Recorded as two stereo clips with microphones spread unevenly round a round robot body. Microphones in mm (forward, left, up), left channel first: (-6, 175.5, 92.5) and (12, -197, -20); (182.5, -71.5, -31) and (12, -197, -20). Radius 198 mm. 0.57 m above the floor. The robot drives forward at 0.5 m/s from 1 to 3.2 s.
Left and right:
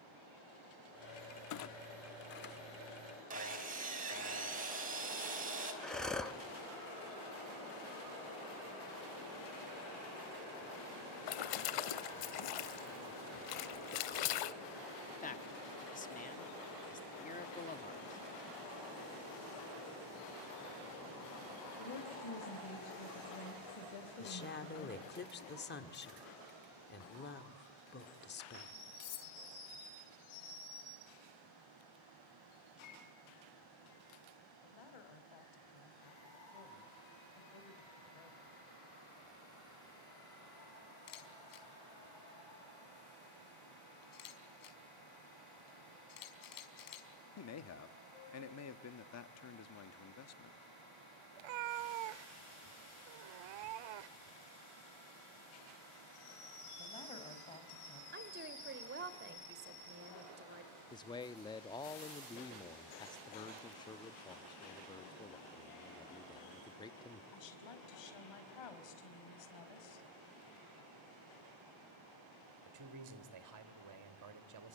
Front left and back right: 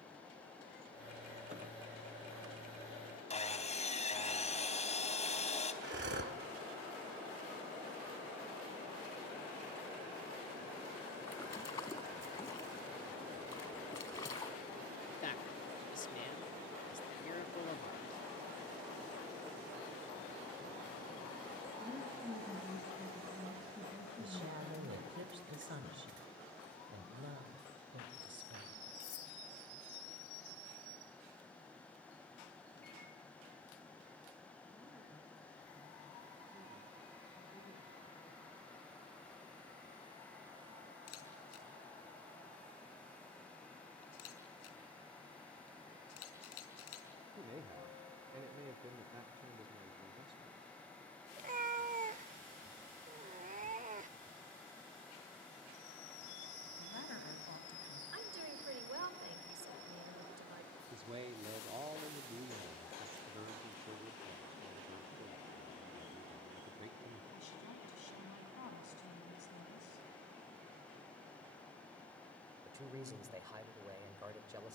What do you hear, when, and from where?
1.5 s a clunk: 145° left, 0.6 m; by 3.0 s 165° left, 1.3 m
3.3 s sawing: 20° right, 4 m
5.8 s breathing: 165° right, 1.1 m
11.3 s a splash: 115° left, 0.8 m
15.1 s a man speaking: 15° left, 1.2 m
21.8 s a woman speaking: 130° left, 3 m
24.2 s a woman speaking: 165° left, 1.9 m
29.0 s cutlery clinking: 65° left, 1.4 m
32.8 s a microwave: straight ahead, 5.5 m
34.6 s a man speaking: 125° left, 3.5 m
41.1 s a camera shutter: 55° left, 5 m
47.4 s a man speaking: 145° left, 1.1 m
51.4 s a cat meowing: 85° right, 0.9 m
56.8 s a man speaking: 15° left, 4.5 m
58.1 s a woman speaking: 140° right, 2 m
60.9 s a man speaking: 160° right, 0.6 m
67.3 s a woman speaking: 70° left, 4.5 m
72.7 s a man speaking: 70° right, 3 m